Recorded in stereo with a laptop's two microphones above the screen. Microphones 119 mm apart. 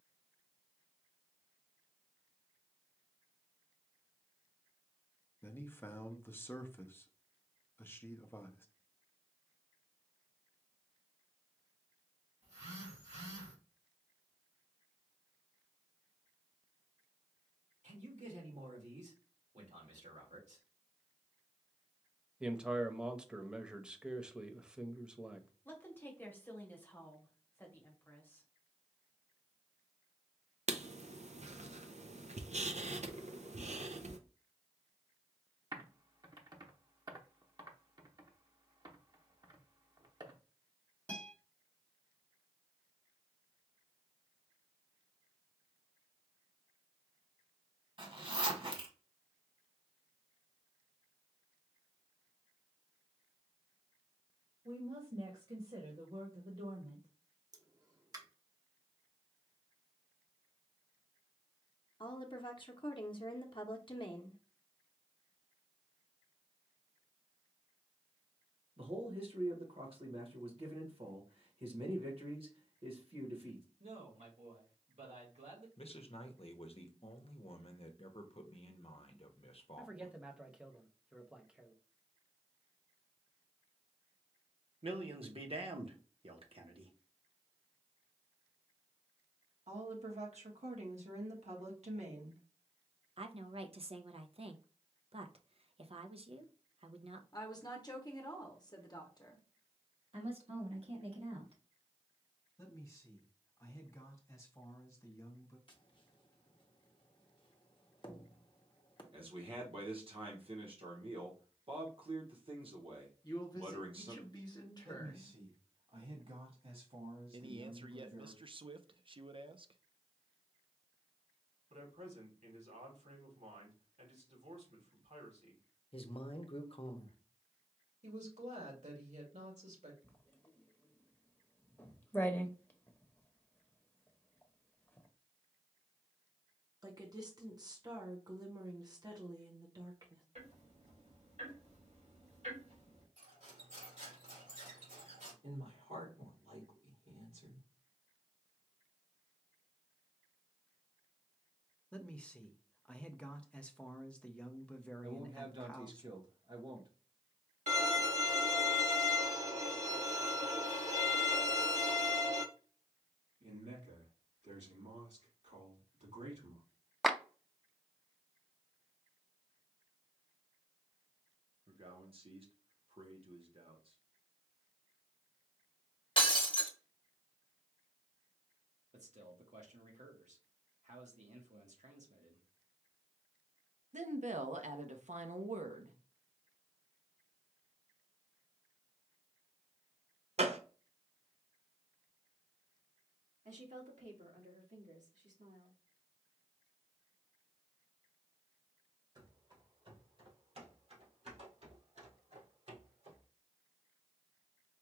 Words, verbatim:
Then he found the surface, a sheet of ice. Can you get any more of these? Went on Mister Roberts. The entire monster measured scarcely a finger's length. Let them take their silliness home, said the Empress. We must next consider the work of the dormant. All LibriVox recordings are in the public domain. The whole history of the Croxley Master was given in full, his many victories, his few defeats. No, my boy, but I'd gladly... Missus Knightley was the only woman that ever put me in mind of Miss Faulkner. I forget them after I killed him, he replied carelessly. Millions be damned, yelled Kennedy. All LibriVox recordings are in the public domain. I've no right to say what I think, but if I was you, I would not... I was not joking at all, said the doctor. I must own I can't make it out. Let me see. I had got as far as the young but... As we had by this time finished our meal, Bob cleared the things away. You will visit each some... of these in turn. Let me see. I had got as far as... Any answer yet, Mister Swift? She would ask. But at present, in his odd frame of mind and his divorcement from piracy, his mind grew calmer. He was glad that he had not suspected... Writing. Like a distant star glimmering steadily in the darkness. In my heart, more likely, he answered. Let me see. I had got as far as the young Bavarian... I won't have Dantes killed. I won't. In Mecca, there's a mosque called the Great Mosque. Gawain ceased, prey to his doubts. But still, the question recurs. How is the influence transmitted? Then Bell added a final word. As she felt the paper under her fingers, she smiled.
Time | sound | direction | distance
5.4 | a man speaking | 20° left (ahead or behind) | 0.5 m
12.4 | a phone buzzing | 65° right (ahead or behind) | 2 m
17.8 | a man speaking | 75° right (ahead or behind) | 2.5 m
22.4 | a man speaking | 5° right (ahead or behind) | 0.8 m
25.6 | a woman speaking | 15° left (ahead or behind) | 1.1 m
30.7 | writing | 65° right (ahead or behind) | 0.5 m
35.7 | typing on a keyboard | 35° right (ahead or behind) | 0.9 m
41.1 | a guitar | 15° left (ahead or behind) | 1.0 m
48.0 | a zipper | 45° right (ahead or behind) | 1.5 m
54.6 | a woman speaking | 50° right (ahead or behind) | 1.3 m
57.5 | a pop | 30° right (ahead or behind) | 0.8 m
62.0 | a woman speaking | 45° left (ahead or behind) | 0.8 m
68.8 | a man speaking | 50° right (ahead or behind) | 1.4 m
73.8 | a man speaking | 70° right (ahead or behind) | 1.8 m
75.8 | a man speaking | 55° left (ahead or behind) | 0.8 m
79.8 | a man speaking | 5° right (ahead or behind) | 0.7 m
84.8 | a man speaking | 50° right (ahead or behind) | 0.8 m
89.7 | a woman speaking | 65° right (ahead or behind) | 1.4 m
93.2 | a woman speaking | 55° right (ahead or behind) | 0.7 m
97.3 | a woman speaking | 35° left (ahead or behind) | 0.9 m
100.1 | a woman speaking | 55° right (ahead or behind) | 1.6 m
102.6 | a man speaking | 25° left (ahead or behind) | 1.2 m
105.7 | tapping | 45° left (ahead or behind) | 0.7 m
109.1 | a man speaking | 50° right (ahead or behind) | 1.1 m
113.2 | a man speaking | 35° left (ahead or behind) | 1.1 m
114.8 | a man speaking | 50° right (ahead or behind) | 1.4 m
117.3 | a man speaking | 45° right (ahead or behind) | 0.5 m
121.7 | a man speaking | 75° right (ahead or behind) | 3 m
125.9 | a man speaking | 50° left (ahead or behind) | 0.8 m
128.0 | a woman speaking | 70° right (ahead or behind) | 2.0 m
130.0 | writing | 15° left (ahead or behind) | 0.8 m
136.8 | a woman speaking | 30° right (ahead or behind) | 1.1 m
140.3 | ticking | 75° right (ahead or behind) | 2.5 m
143.2 | cutlery clinking | 80° right | 2 m
145.4 | a woman speaking | 85° right | 3 m
151.9 | a man speaking | 10° left (ahead or behind) | 0.5 m
155.0 | a man speaking | 40° right (ahead or behind) | 1.1 m
157.7 | a violin | 85° right | 1.5 m
163.4 | a man speaking | 70° right (ahead or behind) | 3 m
167.0 | a clap | centre (ahead or behind) | 0.6 m
171.7 | a man speaking | 50° right (ahead or behind) | 0.8 m
176.2 | breaking glass | 45° left (ahead or behind) | 1.0 m
178.9 | a man speaking | 75° right (ahead or behind) | 1.2 m
183.9 | a woman speaking | 80° right | 0.8 m
190.4 | a gunshot | 60° right (ahead or behind) | 0.6 m
193.4 | a woman speaking | 85° right | 1.8 m
199.2 | running footsteps | 35° right (ahead or behind) | 1.5 m